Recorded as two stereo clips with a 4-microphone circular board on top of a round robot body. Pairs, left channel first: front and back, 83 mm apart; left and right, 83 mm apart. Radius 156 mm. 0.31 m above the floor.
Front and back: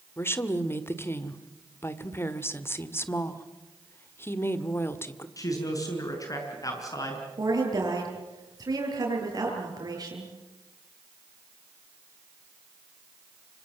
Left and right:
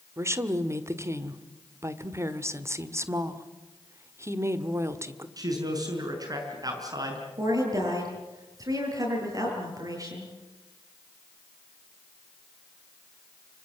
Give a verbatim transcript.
Richelieu made the king, by comparison, seem small. He made royalty. She is no sooner attracted outside. Four had died. Three recovered without an operation.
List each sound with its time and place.
0.2 s a woman speaking: 50° right, 2.0 m
5.4 s a man speaking: 50° right, 6.5 m
7.4 s a woman speaking: 140° right, 8 m